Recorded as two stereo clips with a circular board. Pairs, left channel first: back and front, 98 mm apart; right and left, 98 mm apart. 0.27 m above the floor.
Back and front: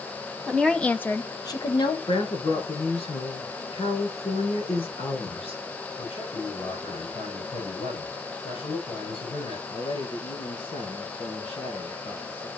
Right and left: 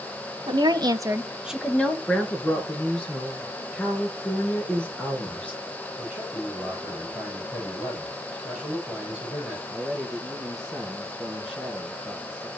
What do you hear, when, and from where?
0.5 s a woman speaking: 90° left, 1.5 m; by 2.0 s 160° right, 1.4 m
2.1 s a woman speaking: 170° right, 3.5 m
6.0 s a man speaking: 175° left, 9 m
9.7 s a man speaking: straight behind, 4.5 m